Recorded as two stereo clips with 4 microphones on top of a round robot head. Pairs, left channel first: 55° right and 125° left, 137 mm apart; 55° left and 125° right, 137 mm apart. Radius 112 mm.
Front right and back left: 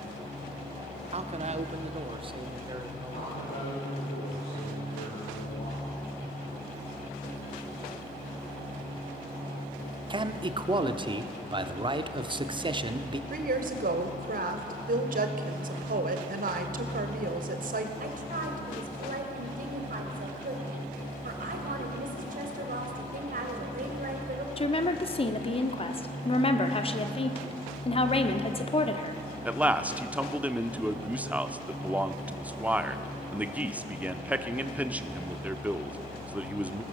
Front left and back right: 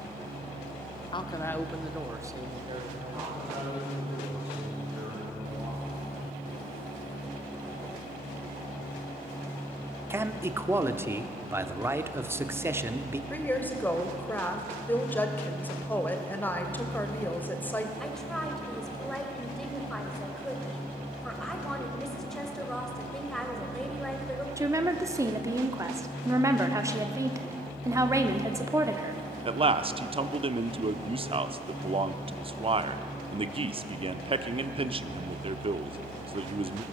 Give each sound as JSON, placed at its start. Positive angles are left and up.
{"t": 1.1, "sound": "a man speaking", "azimuth_deg": 100, "distance_m": 1.2}
{"t": 3.1, "sound": "a man speaking", "azimuth_deg": -50, "distance_m": 9.0}
{"t": 10.1, "sound": "a man speaking", "azimuth_deg": 165, "distance_m": 1.2}
{"t": 13.3, "sound": "a woman speaking", "azimuth_deg": 130, "distance_m": 2.0}
{"t": 18.0, "sound": "a woman speaking", "azimuth_deg": 140, "distance_m": 3.0}
{"t": 24.6, "sound": "a woman speaking", "azimuth_deg": -70, "distance_m": 1.7}
{"t": 29.4, "sound": "a man speaking", "azimuth_deg": -160, "distance_m": 1.1}